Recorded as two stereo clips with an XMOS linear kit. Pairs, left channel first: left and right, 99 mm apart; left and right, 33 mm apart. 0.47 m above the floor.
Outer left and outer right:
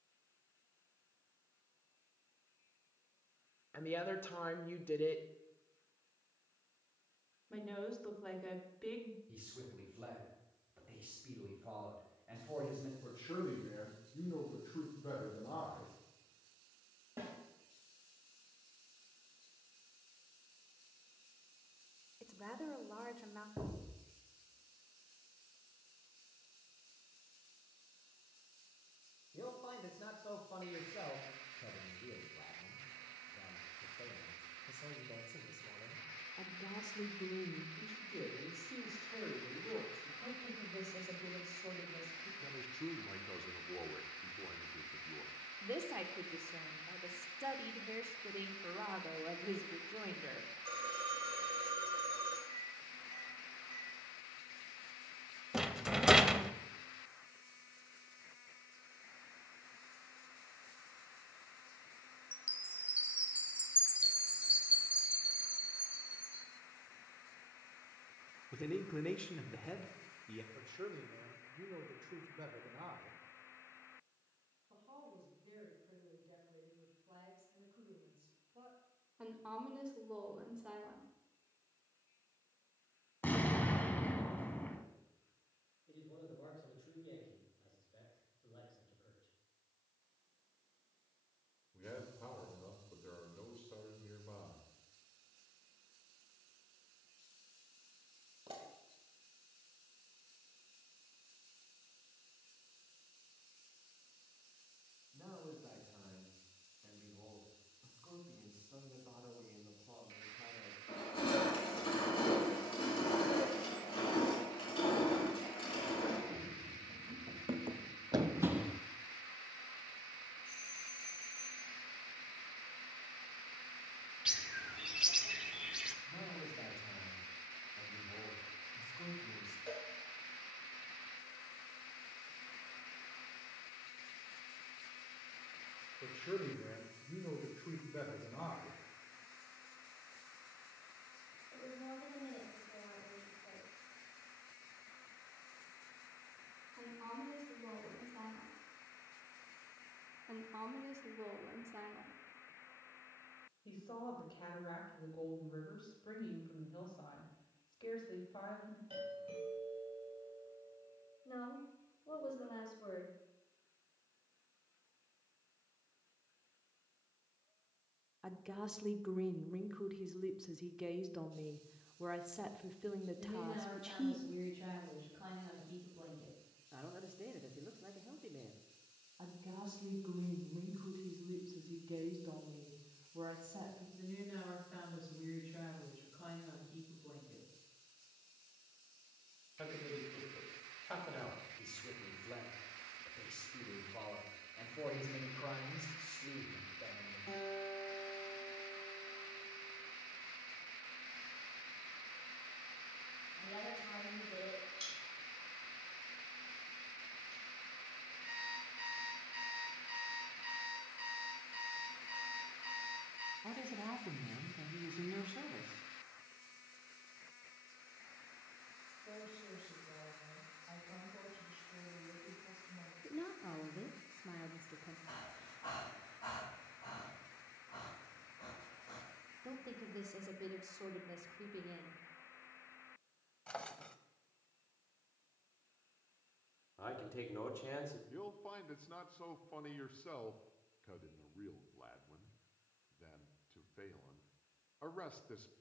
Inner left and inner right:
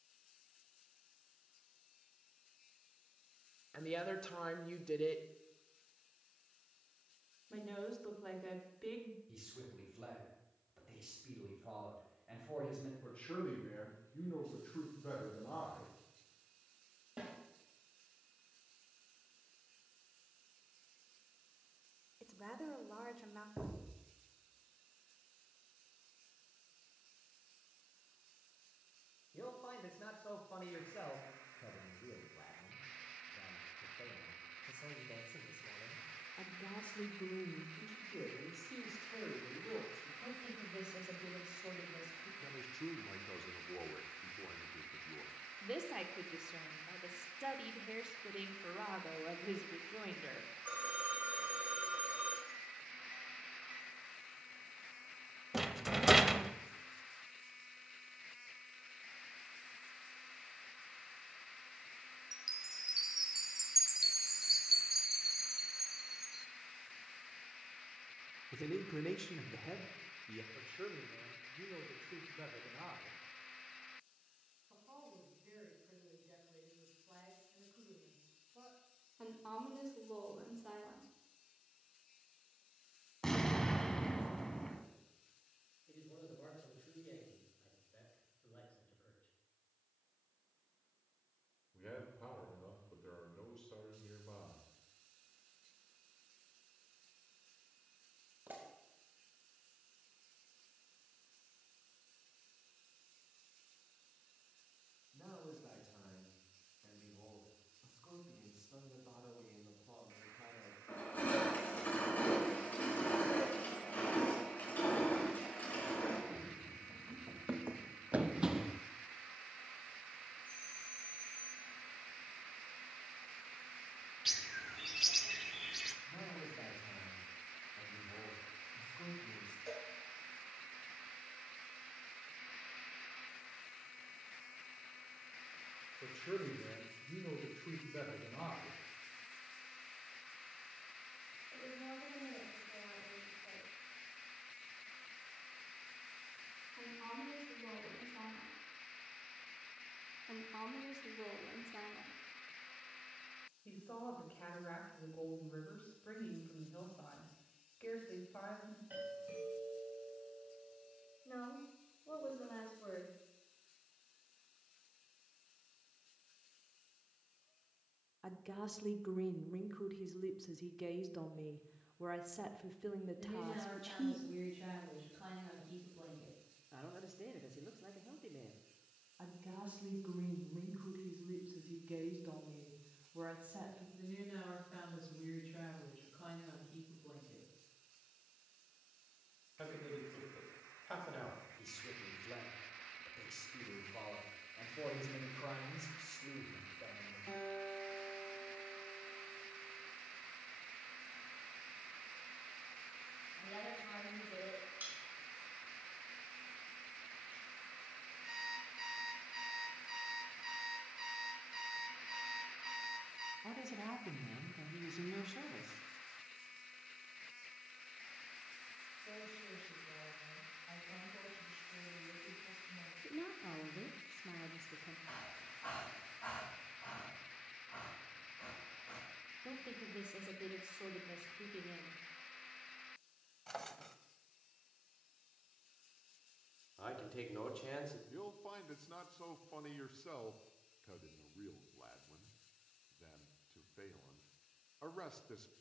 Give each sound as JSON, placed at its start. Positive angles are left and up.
{"t": 3.7, "sound": "a woman speaking", "side_deg": 20, "distance_m": 1.0}
{"t": 7.5, "sound": "a woman speaking", "side_deg": 10, "distance_m": 1.8}
{"t": 9.3, "sound": "a man speaking", "side_deg": -15, "distance_m": 2.5}
{"t": 13.0, "sound": "a man speaking", "side_deg": 45, "distance_m": 2.5}
{"t": 17.2, "sound": "a snare drum", "side_deg": -30, "distance_m": 6.0}
{"t": 22.2, "sound": "a woman speaking", "side_deg": -5, "distance_m": 1.1}
{"t": 23.6, "sound": "a thud", "side_deg": -30, "distance_m": 3.0}
{"t": 29.3, "sound": "a man speaking", "side_deg": 60, "distance_m": 1.4}
{"t": 34.7, "sound": "a man speaking", "side_deg": -50, "distance_m": 1.5}
{"t": 36.4, "sound": "a woman speaking", "side_deg": 45, "distance_m": 0.9}
{"t": 37.8, "sound": "a man speaking", "side_deg": 0, "distance_m": 1.6}
{"t": 40.2, "sound": "a woman speaking", "side_deg": -35, "distance_m": 2.5}
{"t": 42.4, "sound": "a man speaking", "side_deg": 10, "distance_m": 1.0}
{"t": 45.6, "sound": "a woman speaking", "side_deg": -25, "distance_m": 0.9}
{"t": 50.6, "sound": "a phone ringing", "side_deg": -65, "distance_m": 1.4}
{"t": 52.5, "sound": "a microwave", "side_deg": -50, "distance_m": 2.0}
{"t": 55.5, "sound": "a rattle", "side_deg": -5, "distance_m": 0.5}
{"t": 62.3, "sound": "a chime", "side_deg": -15, "distance_m": 0.6}
{"t": 68.5, "sound": "a man speaking", "side_deg": 10, "distance_m": 1.0}
{"t": 70.5, "sound": "a man speaking", "side_deg": -45, "distance_m": 1.2}
{"t": 74.7, "sound": "a woman speaking", "side_deg": -75, "distance_m": 4.0}
{"t": 79.2, "sound": "a woman speaking", "side_deg": -10, "distance_m": 1.5}
{"t": 83.2, "sound": "an explosion", "side_deg": 20, "distance_m": 0.9}
{"t": 85.9, "sound": "a man speaking", "side_deg": 55, "distance_m": 5.5}
{"t": 91.7, "sound": "a man speaking", "side_deg": 15, "distance_m": 1.6}
{"t": 98.5, "sound": "a pop", "side_deg": -70, "distance_m": 2.5}
{"t": 105.1, "sound": "a man speaking", "side_deg": -15, "distance_m": 4.0}
{"t": 110.9, "sound": "crushing", "side_deg": 70, "distance_m": 4.5}
{"t": 116.3, "sound": "running footsteps", "side_deg": -75, "distance_m": 2.0}
{"t": 120.5, "sound": "a doorbell", "side_deg": 55, "distance_m": 6.0}
{"t": 124.2, "sound": "a bird", "side_deg": -10, "distance_m": 0.7}
{"t": 126.1, "sound": "a man speaking", "side_deg": 40, "distance_m": 3.0}
{"t": 129.7, "sound": "a cowbell", "side_deg": 10, "distance_m": 1.9}
{"t": 136.0, "sound": "a man speaking", "side_deg": 20, "distance_m": 1.5}
{"t": 141.5, "sound": "a woman speaking", "side_deg": 60, "distance_m": 4.0}
{"t": 146.8, "sound": "a woman speaking", "side_deg": -30, "distance_m": 4.0}
{"t": 150.3, "sound": "a woman speaking", "side_deg": -25, "distance_m": 1.0}
{"t": 153.7, "sound": "a woman speaking", "side_deg": 55, "distance_m": 3.0}
{"t": 158.9, "sound": "a doorbell", "side_deg": -65, "distance_m": 4.0}
{"t": 161.2, "sound": "a woman speaking", "side_deg": 50, "distance_m": 2.0}
{"t": 168.2, "sound": "a woman speaking", "side_deg": -5, "distance_m": 0.8}
{"t": 173.2, "sound": "a woman speaking", "side_deg": -35, "distance_m": 3.5}
{"t": 176.7, "sound": "a man speaking", "side_deg": -15, "distance_m": 0.7}
{"t": 179.2, "sound": "a woman speaking", "side_deg": -55, "distance_m": 2.5}
{"t": 184.0, "sound": "a woman speaking", "side_deg": 5, "distance_m": 5.5}
{"t": 189.6, "sound": "a man speaking", "side_deg": 5, "distance_m": 3.0}
{"t": 191.6, "sound": "a man speaking", "side_deg": 10, "distance_m": 1.8}
{"t": 197.3, "sound": "a guitar", "side_deg": 80, "distance_m": 1.8}
{"t": 203.4, "sound": "a woman speaking", "side_deg": 50, "distance_m": 6.0}
{"t": 204.8, "sound": "a pop", "side_deg": -80, "distance_m": 4.5}
{"t": 208.2, "sound": "an alarm clock", "side_deg": -20, "distance_m": 3.0}
{"t": 213.4, "sound": "a woman speaking", "side_deg": -20, "distance_m": 1.0}
{"t": 219.0, "sound": "a woman speaking", "side_deg": -15, "distance_m": 4.5}
{"t": 223.0, "sound": "a woman speaking", "side_deg": 15, "distance_m": 0.7}
{"t": 225.1, "sound": "breathing", "side_deg": 55, "distance_m": 5.5}
{"t": 229.4, "sound": "a woman speaking", "side_deg": -35, "distance_m": 1.0}
{"t": 233.5, "sound": "a drawer", "side_deg": 10, "distance_m": 0.6}
{"t": 236.8, "sound": "a man speaking", "side_deg": 30, "distance_m": 1.6}
{"t": 238.1, "sound": "a man speaking", "side_deg": 15, "distance_m": 0.7}